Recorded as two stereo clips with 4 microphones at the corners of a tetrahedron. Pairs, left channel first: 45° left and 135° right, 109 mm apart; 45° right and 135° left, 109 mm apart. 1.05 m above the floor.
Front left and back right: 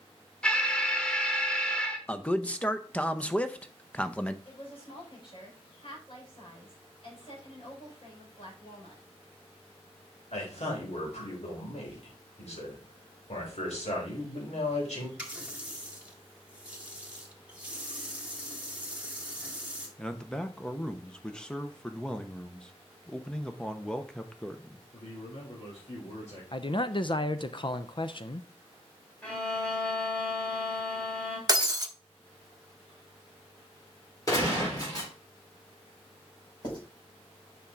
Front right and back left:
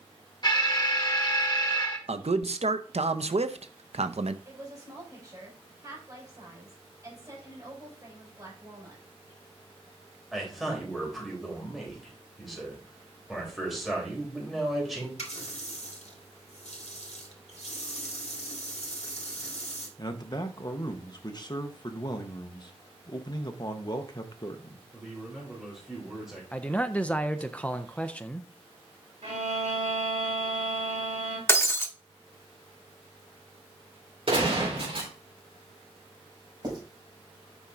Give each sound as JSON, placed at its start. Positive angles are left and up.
{"t": 0.4, "sound": "an alarm", "azimuth_deg": -35, "distance_m": 1.1}
{"t": 2.1, "sound": "a man speaking", "azimuth_deg": 120, "distance_m": 0.6}
{"t": 4.5, "sound": "a woman speaking", "azimuth_deg": 80, "distance_m": 4.5}
{"t": 10.3, "sound": "a man speaking", "azimuth_deg": 45, "distance_m": 3.5}
{"t": 15.2, "sound": "a running tap", "azimuth_deg": -60, "distance_m": 1.8}
{"t": 20.0, "sound": "a man speaking", "azimuth_deg": -35, "distance_m": 0.8}
{"t": 24.9, "sound": "a man speaking", "azimuth_deg": 50, "distance_m": 3.0}
{"t": 26.5, "sound": "a man speaking", "azimuth_deg": 25, "distance_m": 0.6}
{"t": 29.2, "sound": "a violin", "azimuth_deg": 120, "distance_m": 3.0}
{"t": 31.5, "sound": "breaking glass", "azimuth_deg": -105, "distance_m": 0.7}
{"t": 34.3, "sound": "a gunshot", "azimuth_deg": 100, "distance_m": 4.0}
{"t": 36.6, "sound": "writing", "azimuth_deg": 85, "distance_m": 5.0}